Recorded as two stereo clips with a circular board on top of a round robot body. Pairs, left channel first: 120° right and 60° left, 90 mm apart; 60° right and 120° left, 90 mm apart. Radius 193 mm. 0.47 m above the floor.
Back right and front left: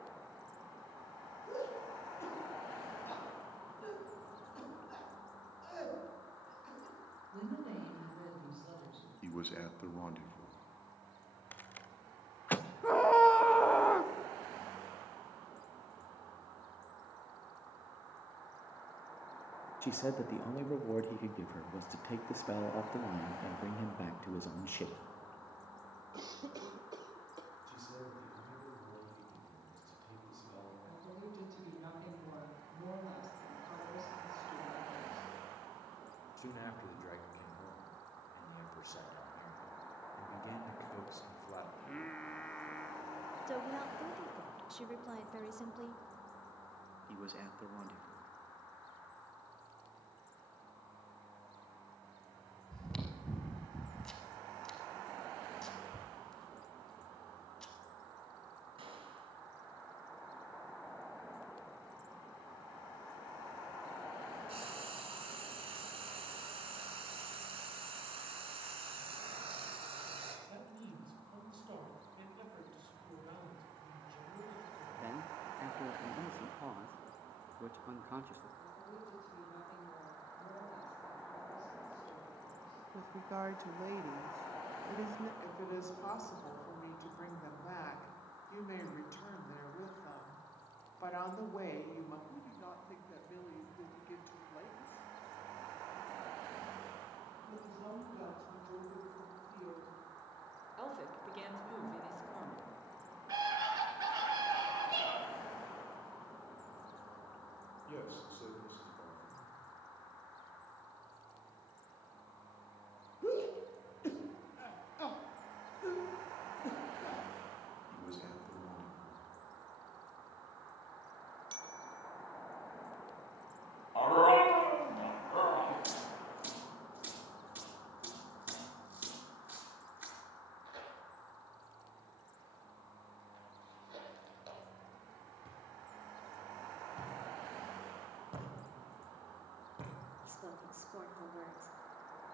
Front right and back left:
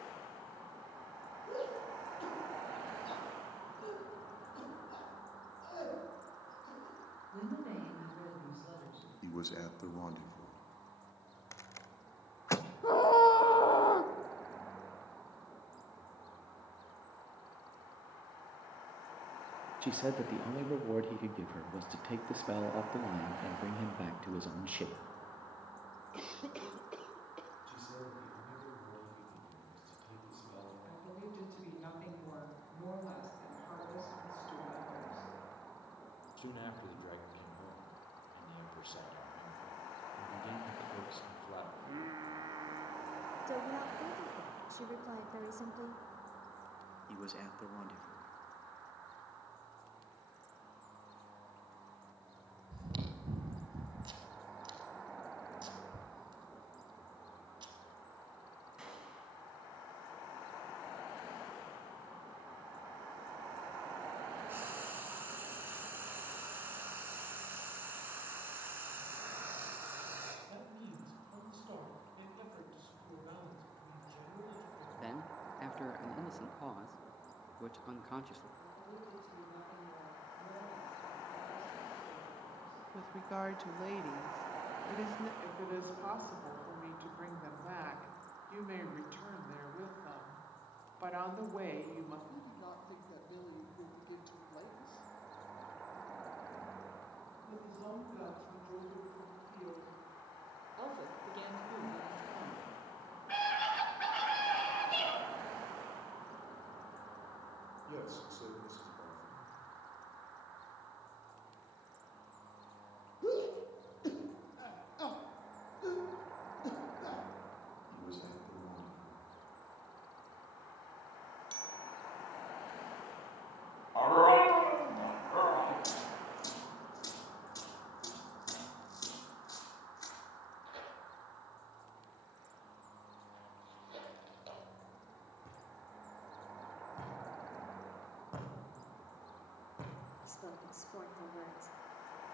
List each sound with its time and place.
1.5 s a shout: 65° right, 5 m; by 7.0 s 20° right, 4.5 m
7.3 s a woman speaking: 50° left, 3.5 m
9.2 s a man speaking: 55° right, 1.3 m
11.5 s a rattle: 65° right, 0.8 m
12.8 s a scream: 45° right, 1.0 m
19.8 s a man speaking: 170° right, 0.8 m
26.1 s a cough: 45° left, 1.2 m
27.7 s a man speaking: 105° left, 6 m
30.9 s a woman speaking: 20° left, 7 m
36.4 s a man speaking: 70° right, 1.9 m
41.8 s singing: 165° left, 0.7 m
43.5 s a woman speaking: 140° left, 1.1 m
47.1 s a man speaking: 10° left, 1.4 m
52.7 s chewing: 155° left, 0.7 m
58.8 s a gunshot: 35° left, 2 m
64.5 s frying: 55° left, 3 m
70.5 s a man speaking: 90° left, 3.5 m
75.0 s a man speaking: 25° left, 0.9 m
78.6 s a woman speaking: 80° right, 3.5 m
82.9 s a woman speaking: 30° left, 0.7 m
85.4 s a woman speaking: 170° right, 2.5 m
92.3 s a woman speaking: 55° right, 1.8 m
97.5 s a woman speaking: 40° left, 6 m
100.8 s a man speaking: 145° left, 1.8 m
103.3 s a scream: 15° left, 7 m
107.9 s a man speaking: 175° left, 3.5 m
113.2 s a shout: 70° right, 1.6 m
117.9 s a man speaking: 35° right, 4.5 m
121.5 s a bicycle bell: 90° left, 2 m
124.0 s a dog barking: 100° right, 1.7 m
125.8 s a dropped coin: 10° right, 5 m
130.7 s tearing paper: 95° left, 4 m
135.4 s a thud: 60° left, 6 m
140.2 s a woman speaking: 5° right, 1.9 m